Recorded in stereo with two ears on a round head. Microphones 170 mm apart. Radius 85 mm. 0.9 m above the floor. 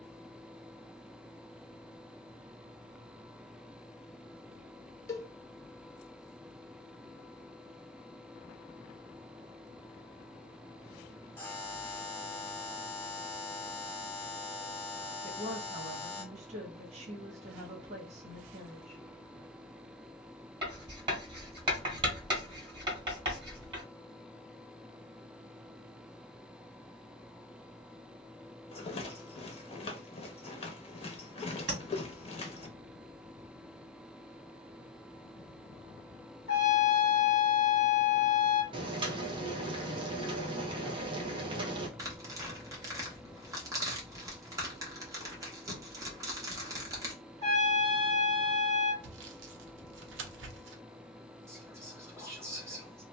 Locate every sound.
5.1 s a cowbell: 20° left (ahead or behind), 0.6 m
11.4 s a buzzer: 10° left (ahead or behind), 0.8 m
15.2 s a woman speaking: 40° right (ahead or behind), 1.0 m
20.6 s writing: 25° right (ahead or behind), 1.5 m
28.7 s a rattle: 35° left (ahead or behind), 0.7 m
31.7 s tapping: 60° right (ahead or behind), 1.7 m
36.5 s a trumpet: 70° left (ahead or behind), 1.1 m
38.7 s boiling: 25° right (ahead or behind), 0.5 m
42.0 s tearing paper: 20° right (ahead or behind), 0.9 m
47.4 s a trumpet: 30° right (ahead or behind), 1.5 m
49.0 s sawing: 75° right (ahead or behind), 0.6 m
51.5 s whispering: 15° right (ahead or behind), 1.5 m